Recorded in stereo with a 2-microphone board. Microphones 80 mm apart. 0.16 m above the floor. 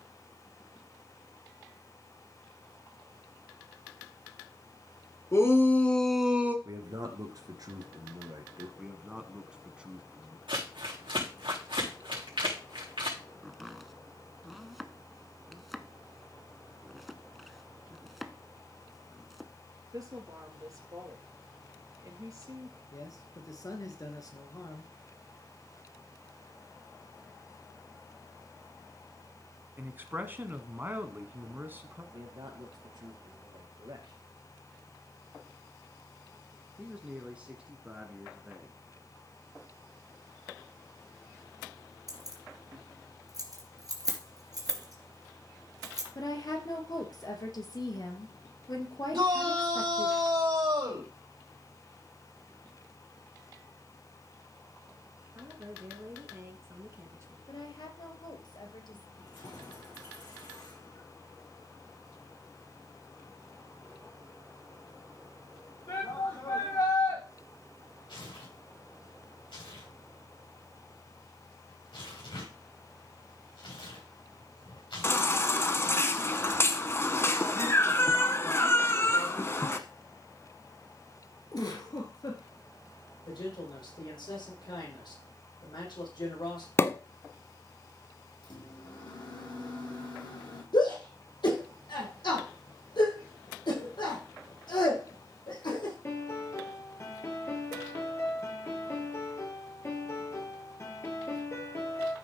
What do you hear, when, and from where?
5.3 s a shout: 35° left (ahead or behind), 2 m; by 6.5 s 25° right (ahead or behind), 1.7 m
6.7 s a man speaking: 50° right (ahead or behind), 2 m
8.8 s a man speaking: 15° right (ahead or behind), 1.0 m
10.5 s crumpling: 85° right, 4.5 m
13.4 s chopping: centre (ahead or behind), 0.8 m
19.9 s a woman speaking: 50° right (ahead or behind), 3.5 m
22.9 s a man speaking: 45° left (ahead or behind), 2.5 m
29.8 s a man speaking: 25° right (ahead or behind), 1.1 m
32.1 s a man speaking: 65° right (ahead or behind), 4 m
36.8 s a man speaking: 15° right (ahead or behind), 1.2 m
42.1 s keys jangling: 50° right (ahead or behind), 2.5 m
46.1 s a woman speaking: 55° left (ahead or behind), 3 m
49.1 s a shout: 65° right (ahead or behind), 4.5 m
55.4 s a woman speaking: 35° right (ahead or behind), 1.9 m
57.5 s a woman speaking: 65° left (ahead or behind), 3 m
59.1 s keys jangling: 65° left (ahead or behind), 7 m
65.9 s a shout: 60° left (ahead or behind), 8 m
68.1 s tearing paper: 70° left (ahead or behind), 7 m
75.0 s a baby crying: 30° left (ahead or behind), 0.9 m
81.5 s a giggle: 55° left (ahead or behind), 3 m
83.2 s a man speaking: 65° left (ahead or behind), 7.5 m
86.8 s a pop: 30° left (ahead or behind), 0.5 m
88.4 s a microwave: 70° left (ahead or behind), 6 m
90.7 s a shout: 75° left (ahead or behind), 7.5 m
96.0 s a piano: 35° left (ahead or behind), 3 m